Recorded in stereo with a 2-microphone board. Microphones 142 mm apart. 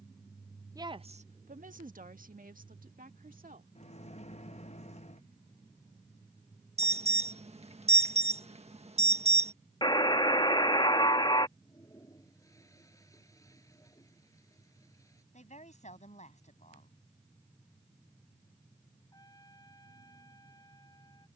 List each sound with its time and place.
0.8 s a woman speaking: 25° right (ahead or behind); by 3.7 s 75° right (ahead or behind)
3.8 s a microwave: 50° left (ahead or behind)
6.8 s an alarm: 50° right (ahead or behind)
9.8 s a buzzer: 30° left (ahead or behind)
11.6 s a toilet flushing: 25° left (ahead or behind)
15.3 s a woman speaking: 55° left (ahead or behind)
19.1 s a trumpet: 25° left (ahead or behind)